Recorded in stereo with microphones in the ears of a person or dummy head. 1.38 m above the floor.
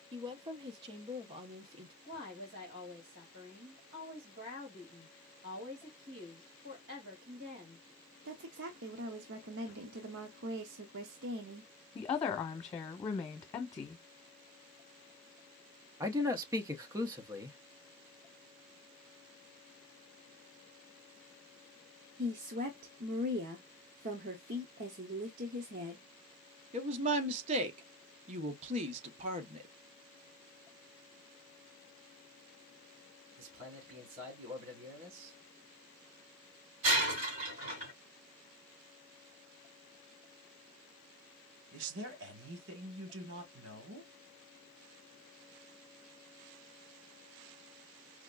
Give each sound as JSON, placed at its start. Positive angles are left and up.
{"t": 0.1, "sound": "a woman speaking", "side_deg": -30, "distance_m": 0.8}
{"t": 2.0, "sound": "a woman speaking", "side_deg": -55, "distance_m": 2.0}
{"t": 8.2, "sound": "a woman speaking", "side_deg": -65, "distance_m": 0.6}
{"t": 11.9, "sound": "a woman speaking", "side_deg": 20, "distance_m": 0.7}
{"t": 16.0, "sound": "a man speaking", "side_deg": -20, "distance_m": 0.7}
{"t": 22.2, "sound": "a woman speaking", "side_deg": -45, "distance_m": 0.7}
{"t": 26.7, "sound": "a woman speaking", "side_deg": -35, "distance_m": 0.7}
{"t": 33.4, "sound": "a man speaking", "side_deg": -40, "distance_m": 2.5}
{"t": 36.8, "sound": "breaking glass", "side_deg": -40, "distance_m": 4.0}
{"t": 41.7, "sound": "a man speaking", "side_deg": -70, "distance_m": 1.4}